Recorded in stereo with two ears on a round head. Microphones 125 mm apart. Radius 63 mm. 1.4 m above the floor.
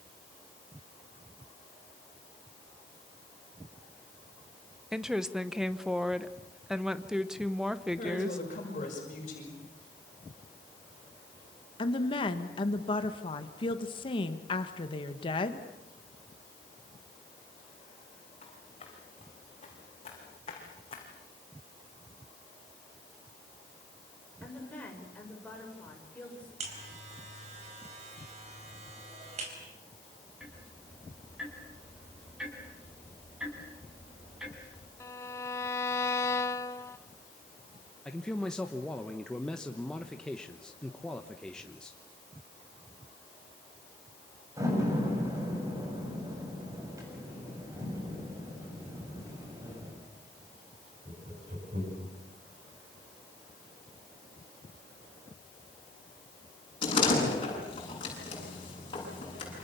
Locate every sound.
4.9 s a woman speaking: 5° right (ahead or behind), 1.0 m
8.0 s a woman speaking: 50° left (ahead or behind), 6.5 m
11.8 s a woman speaking: 40° left (ahead or behind), 1.7 m
18.4 s footsteps: 45° left (ahead or behind), 9 m; by 21.1 s 40° left (ahead or behind), 6 m
24.4 s a woman speaking: 10° left (ahead or behind), 6.5 m
26.6 s a buzzer: 50° right (ahead or behind), 5 m
30.4 s ticking: 5° right (ahead or behind), 4.5 m
35.0 s a violin: 20° left (ahead or behind), 1.0 m
38.0 s a man speaking: 5° left (ahead or behind), 1.1 m
44.6 s a door slam: 25° right (ahead or behind), 7.5 m
51.0 s laughter: 65° right (ahead or behind), 9.5 m
56.8 s a door slam: 40° left (ahead or behind), 9 m